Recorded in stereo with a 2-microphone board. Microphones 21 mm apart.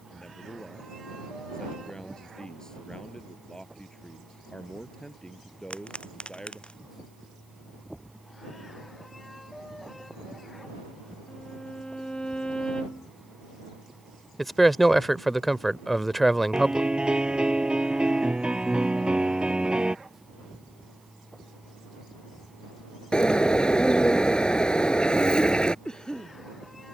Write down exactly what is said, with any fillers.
Nevertheless, such grounds as these, surrounded with lofty trees, are more tempting to those who desire to It spares no effort for the comfort of the traveling public.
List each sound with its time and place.
0.1 s a man speaking: 25° left (ahead or behind)
5.7 s a pop: 50° left (ahead or behind)
11.3 s a violin: 35° left (ahead or behind)
14.4 s a man speaking: centre (ahead or behind)
16.5 s a piano: 40° right (ahead or behind)
23.1 s a bird: 50° left (ahead or behind)
25.9 s a cough: 40° left (ahead or behind)